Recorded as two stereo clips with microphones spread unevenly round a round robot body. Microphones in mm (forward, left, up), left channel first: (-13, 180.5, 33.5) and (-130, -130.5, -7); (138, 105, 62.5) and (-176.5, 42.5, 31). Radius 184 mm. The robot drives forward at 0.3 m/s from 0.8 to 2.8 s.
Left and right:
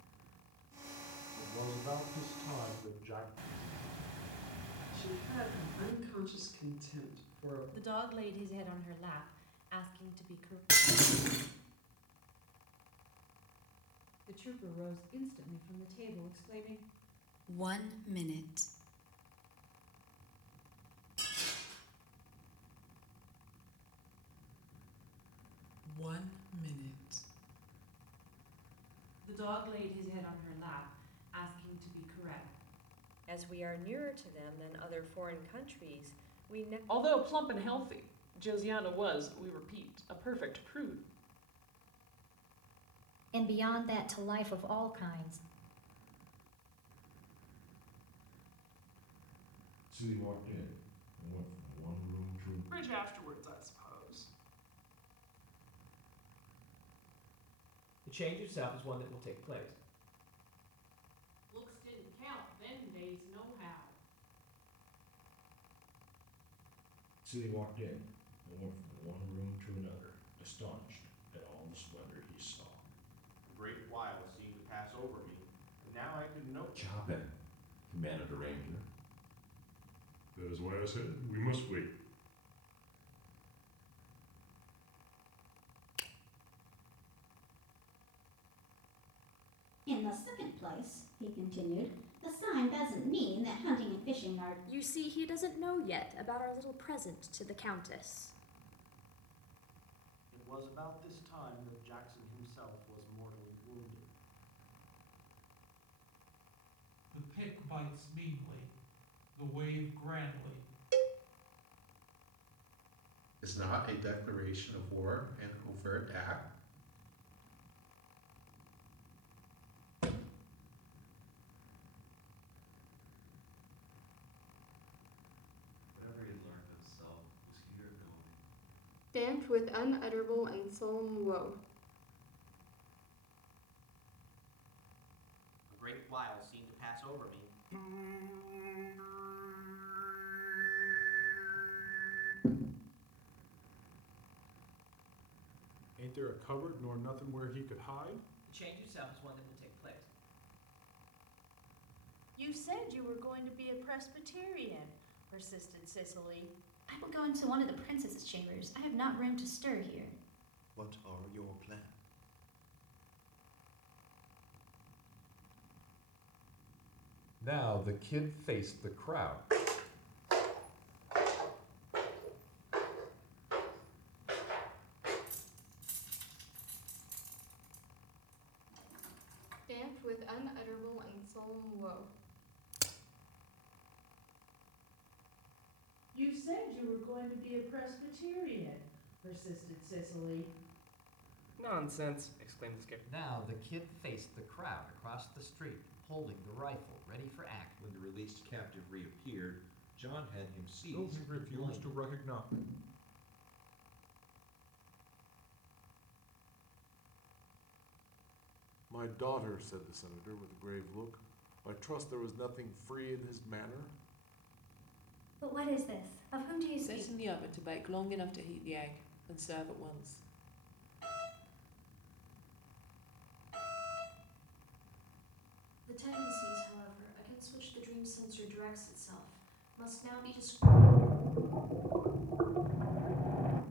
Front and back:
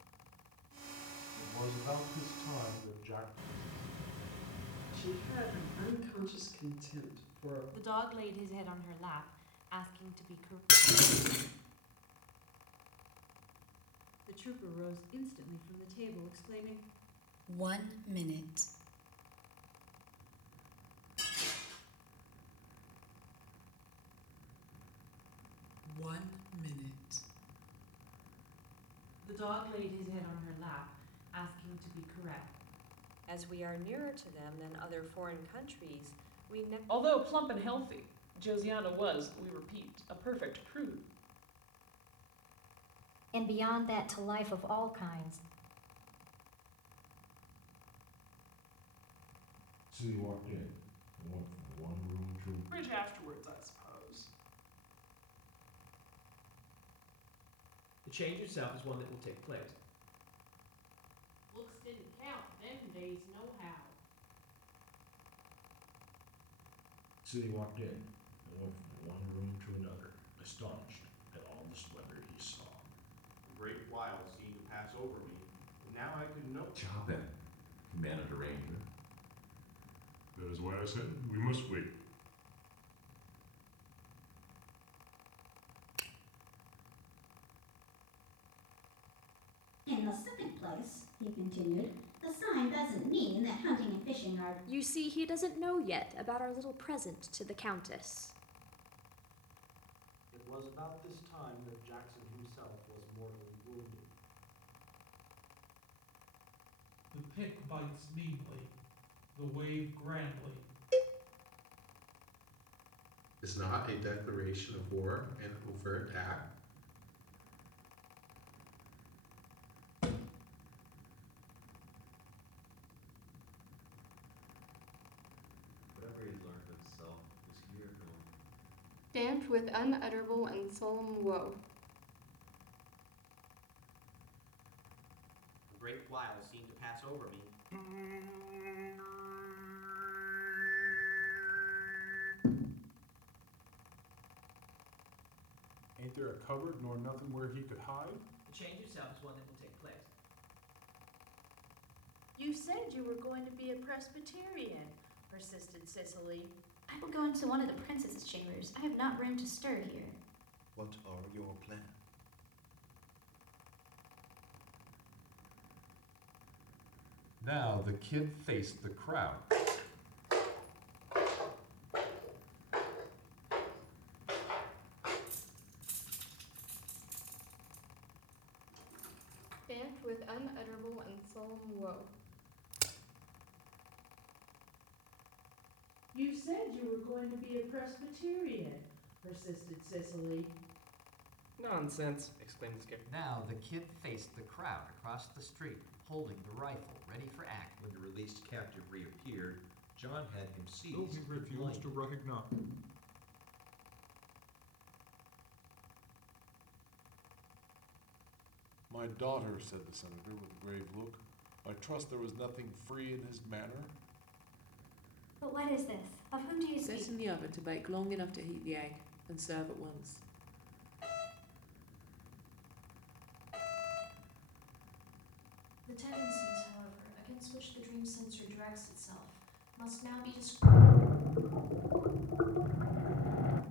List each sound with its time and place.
1.4 s a man speaking: 40° right, 2.5 m; by 3.3 s 50° right, 2 m
3.4 s a hiss: 100° right, 1.6 m
4.9 s a woman speaking: 60° right, 5.5 m
7.7 s a woman speaking: 60° right, 1.1 m
10.7 s breaking glass: 25° right, 1.5 m
14.3 s a woman speaking: 20° right, 1.2 m
17.5 s a woman speaking: straight behind, 0.8 m
21.2 s dishes clattering: 55° right, 6 m
25.9 s a woman speaking: 35° right, 1.7 m
29.2 s a woman speaking: 70° right, 6 m
33.3 s a woman speaking: 170° right, 1.1 m
36.9 s a woman speaking: 170° left, 1.1 m
43.3 s a woman speaking: 75° right, 1.0 m
49.9 s a man speaking: 65° right, 3.5 m
52.7 s a woman speaking: 135° right, 2.5 m
58.1 s a man speaking: 20° right, 1.8 m
61.5 s a woman speaking: 65° right, 4.5 m
67.2 s a man speaking: 40° right, 5.5 m
73.5 s a man speaking: 125° right, 3 m
76.8 s a man speaking: 35° right, 5 m
80.4 s a man speaking: 45° right, 2.5 m
86.0 s a finger snap: 120° left, 0.7 m
89.9 s a woman speaking: 35° right, 5.5 m
94.7 s a woman speaking: 110° left, 0.8 m
100.3 s a man speaking: 120° right, 3 m
107.1 s a man speaking: 95° right, 3 m
110.9 s a cowbell: 105° right, 1.0 m
113.4 s a man speaking: 105° right, 4 m
120.0 s a thud: 55° right, 1.5 m
126.0 s a man speaking: 80° right, 5.5 m
129.1 s a woman speaking: 155° left, 1.3 m
135.7 s a man speaking: 145° right, 2.5 m
137.7 s singing: 105° right, 0.7 m
142.4 s a thud: 20° right, 3 m
146.0 s a man speaking: 175° left, 1.6 m
148.5 s a man speaking: 95° right, 3.5 m
152.4 s a woman speaking: 125° right, 1.5 m
156.9 s a woman speaking: 130° right, 1.6 m
160.8 s a man speaking: 135° right, 1.3 m
167.4 s a man speaking: 155° left, 1.3 m
169.5 s footsteps: 155° right, 1.5 m; by 175.2 s 45° right, 4.5 m
175.3 s keys jangling: 125° right, 2.5 m
179.7 s a woman speaking: 90° right, 1.8 m
182.7 s a crack: 165° left, 0.9 m
186.1 s a woman speaking: 60° right, 4.5 m
191.6 s a man speaking: 145° right, 1.0 m
193.1 s a man speaking: 160° left, 1.7 m
197.8 s a man speaking: 35° right, 2 m
200.9 s a man speaking: 25° right, 1.1 m
202.5 s a thud: 55° right, 4.5 m
208.9 s a man speaking: 155° left, 0.9 m
215.4 s a woman speaking: 60° right, 2.0 m
216.8 s a woman speaking: 125° left, 1.3 m
221.0 s a doorbell: 75° right, 4.5 m
225.9 s a woman speaking: 65° right, 5 m
230.6 s a splash: 45° right, 0.7 m